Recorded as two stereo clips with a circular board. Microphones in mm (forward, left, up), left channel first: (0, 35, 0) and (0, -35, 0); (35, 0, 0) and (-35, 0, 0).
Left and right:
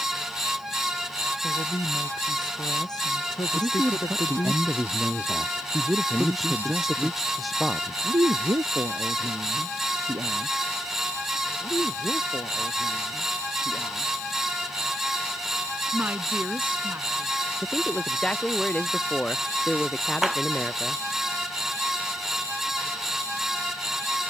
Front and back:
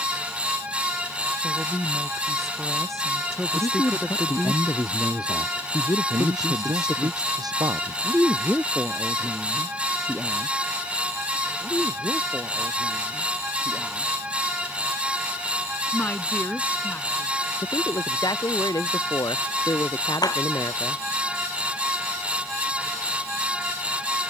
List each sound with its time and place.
1.4 s a woman speaking: 85° left; by 4.5 s 90° left
3.5 s a man speaking: 25° right
6.1 s a man speaking: straight behind
8.0 s a woman speaking: 105° right
11.6 s a woman speaking: 115° left
15.9 s a woman speaking: 45° right
17.6 s a man speaking: 15° left
20.2 s a clap: 5° right